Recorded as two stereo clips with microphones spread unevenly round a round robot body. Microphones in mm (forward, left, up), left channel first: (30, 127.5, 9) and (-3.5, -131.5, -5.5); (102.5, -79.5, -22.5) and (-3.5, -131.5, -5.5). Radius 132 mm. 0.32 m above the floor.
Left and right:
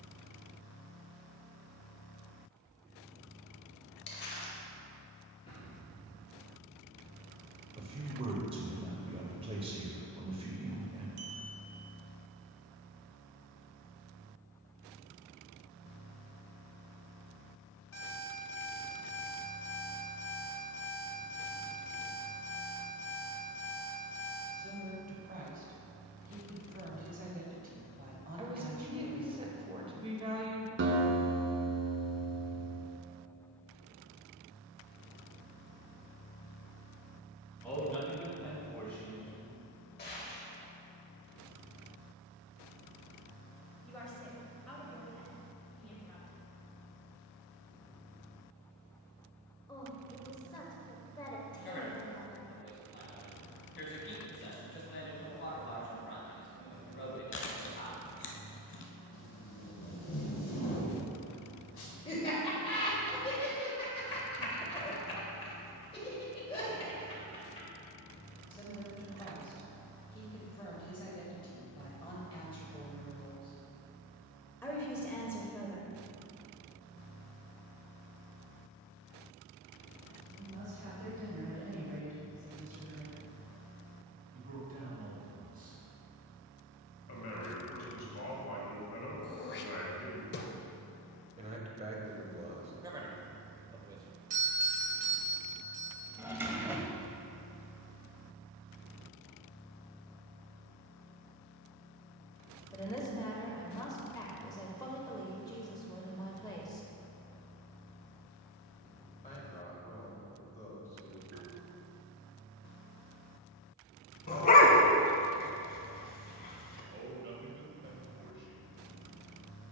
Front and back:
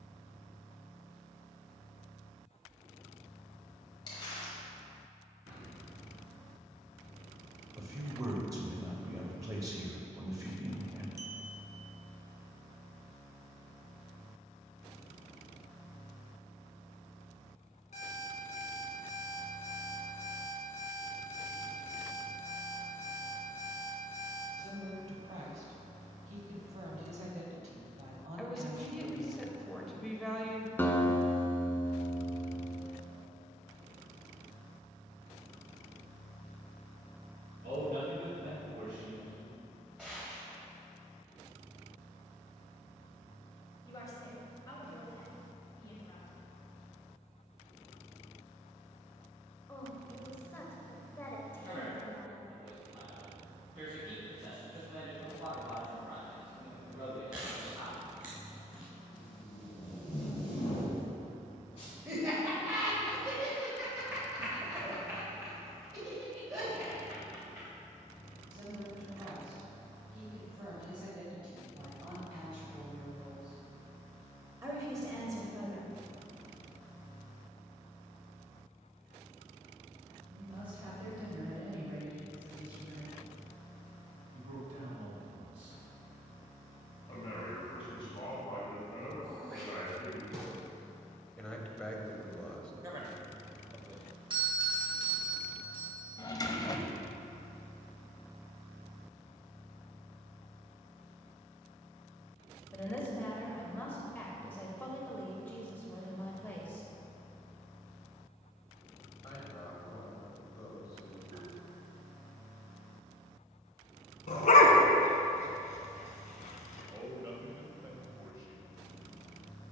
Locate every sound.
4.1 s crumpling: 50° left, 1.2 m
5.5 s an explosion: 155° left, 2.5 m
7.8 s a man speaking: 115° right, 0.9 m
11.2 s a clink: 95° right, 0.7 m
17.9 s an alarm clock: 45° left, 2.0 m
24.6 s a woman speaking: 145° right, 1.5 m
28.4 s a woman speaking: 55° right, 1.1 m
30.8 s a guitar: 50° right, 1.0 m
37.6 s a man speaking: 165° left, 2 m
40.0 s a gunshot: 110° left, 1.4 m
43.8 s a woman speaking: 5° right, 1.4 m
49.7 s a woman speaking: 20° left, 1.0 m
51.6 s a man speaking: 130° left, 2 m
57.3 s chewing: 130° left, 0.7 m
59.1 s tape being pulled: 70° left, 1.9 m
62.0 s laughter: 140° left, 1.7 m
68.5 s a woman speaking: 150° left, 1.6 m
74.6 s a woman speaking: 160° left, 1.0 m
80.3 s a woman speaking: 125° right, 1.2 m
84.3 s a man speaking: 155° right, 2 m
87.1 s a man speaking: 65° left, 1.7 m
89.2 s throat clearing: 130° left, 0.5 m
91.4 s a man speaking: 50° right, 1.2 m
92.8 s a man speaking: 130° right, 0.9 m
94.3 s a doorbell: 130° right, 1.5 m
96.2 s a drawer: 20° right, 0.7 m
102.7 s a woman speaking: 25° left, 1.0 m
109.2 s a man speaking: 35° left, 1.4 m
111.3 s tapping: 145° right, 2.5 m
114.3 s a dog barking: 25° left, 0.9 m
116.9 s a man speaking: 100° right, 1.4 m